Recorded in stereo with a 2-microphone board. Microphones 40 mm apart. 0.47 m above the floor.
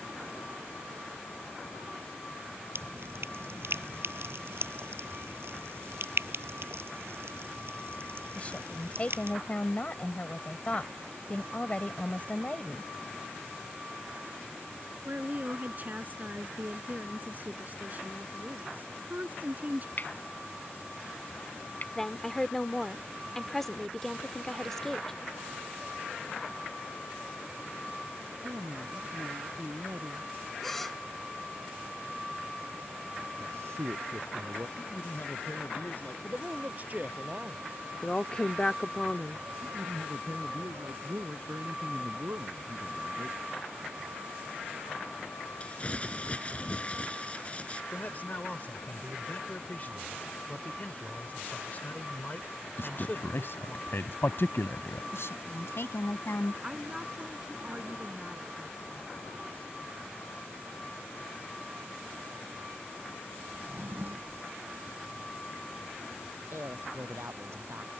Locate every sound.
2.8 s dripping: 65° right (ahead or behind)
8.3 s a woman speaking: 30° left (ahead or behind)
15.1 s a woman speaking: 45° right (ahead or behind)
20.0 s cutlery clinking: 45° left (ahead or behind)
21.9 s a woman speaking: 10° left (ahead or behind)
28.4 s a woman speaking: 45° right (ahead or behind)
30.6 s a gasp: 5° left (ahead or behind)
33.4 s a man speaking: 70° right (ahead or behind)
34.8 s a man speaking: 45° left (ahead or behind)
36.2 s a man speaking: 40° right (ahead or behind)
38.0 s a woman speaking: 20° left (ahead or behind)
39.6 s a man speaking: 75° right (ahead or behind)
45.6 s crumpling: 30° left (ahead or behind)
47.9 s a man speaking: 40° left (ahead or behind)
52.8 s a man speaking: 60° left (ahead or behind)
55.1 s a woman speaking: 70° left (ahead or behind)
56.6 s a woman speaking: 20° right (ahead or behind)
63.5 s a drawer: 65° right (ahead or behind)
66.5 s a man speaking: 75° right (ahead or behind)